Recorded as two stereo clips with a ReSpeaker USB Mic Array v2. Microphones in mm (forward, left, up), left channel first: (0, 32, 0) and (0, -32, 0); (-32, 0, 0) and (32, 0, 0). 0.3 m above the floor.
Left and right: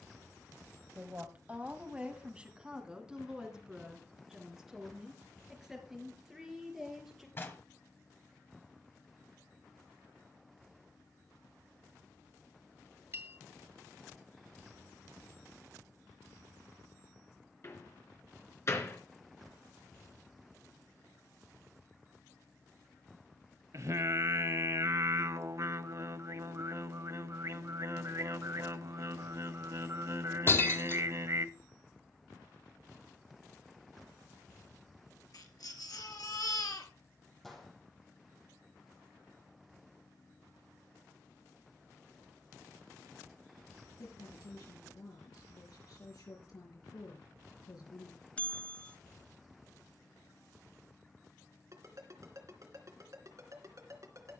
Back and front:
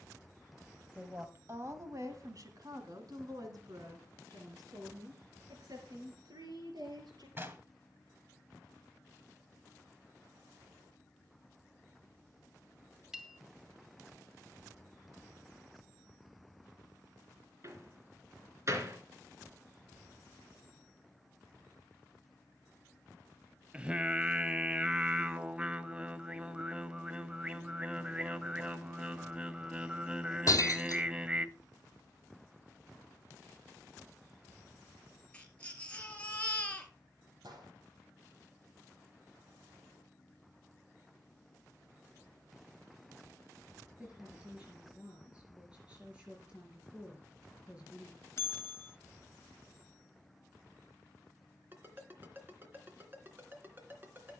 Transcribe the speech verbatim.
They walked all the way from Chicago to Lloydsboro, Jones told me, accepting three days' journey. This habitation was gone, which so short time before was winning.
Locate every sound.
0.9 s a woman speaking: 45° right, 1.2 m; by 7.3 s 5° right, 5.5 m
7.4 s knocking: 45° left, 1.7 m
13.1 s a bell: 75° right, 1.9 m
17.6 s a door slam: 45° left, 3 m
23.7 s singing: 70° right, 0.5 m
30.5 s breaking glass: 145° left, 1.3 m
35.3 s a baby crying: 110° left, 2.0 m
37.4 s a gunshot: 5° left, 4.5 m
44.0 s a woman speaking: 75° left, 4.5 m
48.4 s a bell: 155° left, 0.9 m
51.7 s a ringtone: 55° right, 3 m